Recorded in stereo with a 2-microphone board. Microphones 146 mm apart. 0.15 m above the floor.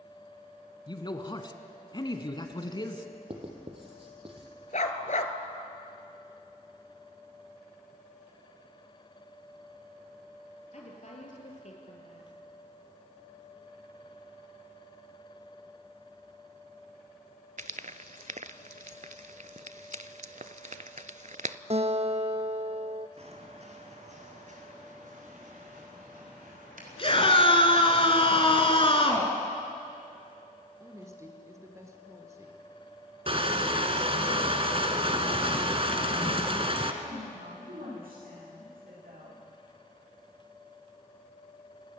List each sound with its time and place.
0.9 s a man speaking: 30° left (ahead or behind), 1.4 m
3.3 s writing: 40° right (ahead or behind), 2.5 m
4.7 s a dog barking: 55° left (ahead or behind), 1.3 m
10.7 s a woman speaking: 50° left (ahead or behind), 4 m
17.6 s frying: 60° right (ahead or behind), 0.6 m
21.7 s a guitar: 45° right (ahead or behind), 1.1 m
23.2 s footsteps: 45° right (ahead or behind), 3 m; by 28.0 s 65° right (ahead or behind), 7 m
27.0 s a scream: 40° left (ahead or behind), 2 m
30.8 s a woman speaking: 20° right (ahead or behind), 2.5 m
33.3 s crushing: 40° right (ahead or behind), 1.3 m
37.0 s a woman speaking: 75° right (ahead or behind), 9.5 m